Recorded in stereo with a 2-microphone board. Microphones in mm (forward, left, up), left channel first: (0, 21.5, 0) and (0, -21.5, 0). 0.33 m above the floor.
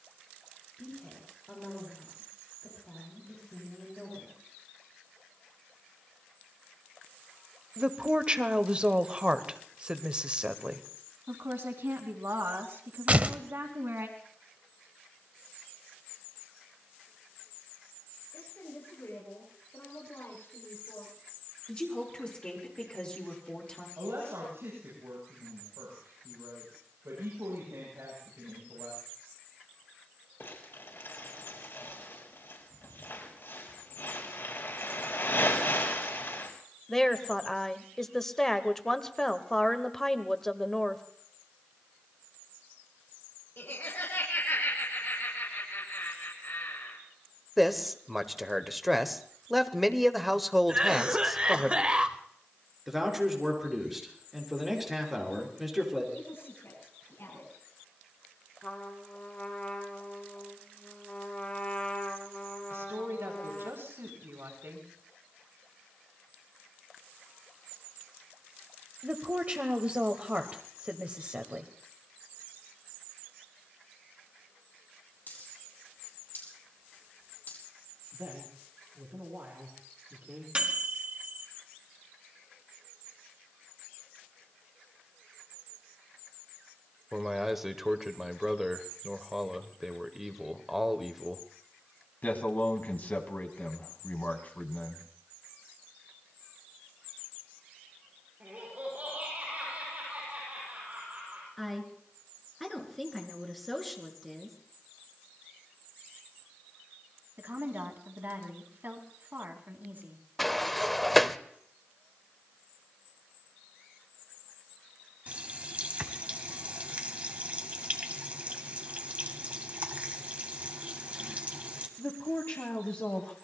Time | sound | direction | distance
0.8 | a woman speaking | 15° left (ahead or behind) | 5.5 m
7.8 | a woman speaking | 25° right (ahead or behind) | 1.0 m
11.3 | a woman speaking | 65° right (ahead or behind) | 3.5 m
13.1 | tearing paper | 30° right (ahead or behind) | 0.7 m
18.3 | a woman speaking | 75° left (ahead or behind) | 7.5 m
21.7 | a woman speaking | 20° left (ahead or behind) | 6 m
24.0 | a woman speaking | 75° right (ahead or behind) | 9 m
30.4 | crumpling | 65° left (ahead or behind) | 5.5 m
36.9 | a woman speaking | 15° left (ahead or behind) | 1.0 m
43.6 | laughter | 75° left (ahead or behind) | 6 m
47.6 | a man speaking | centre (ahead or behind) | 1.0 m
50.7 | a cough | 20° right (ahead or behind) | 1.0 m
52.9 | a man speaking | 5° right (ahead or behind) | 5 m
56.1 | a woman speaking | 80° left | 8 m
58.6 | a trumpet | 30° left (ahead or behind) | 2 m
62.7 | a woman speaking | 70° right (ahead or behind) | 4 m
69.0 | a woman speaking | 30° right (ahead or behind) | 1.2 m
75.3 | a dropped coin | 45° left (ahead or behind) | 7.5 m
78.1 | a man speaking | 55° right (ahead or behind) | 4 m
80.5 | a microwave | 20° right (ahead or behind) | 1.4 m
87.1 | a man speaking | 5° right (ahead or behind) | 1.1 m
92.2 | a man speaking | 40° left (ahead or behind) | 2 m
98.4 | laughter | 40° right (ahead or behind) | 9.5 m
101.6 | a woman speaking | centre (ahead or behind) | 4 m
107.4 | a woman speaking | 55° right (ahead or behind) | 3 m
110.4 | a sliding door | centre (ahead or behind) | 0.5 m
115.3 | a running tap | 35° right (ahead or behind) | 1.5 m
122.0 | a woman speaking | 55° left (ahead or behind) | 2 m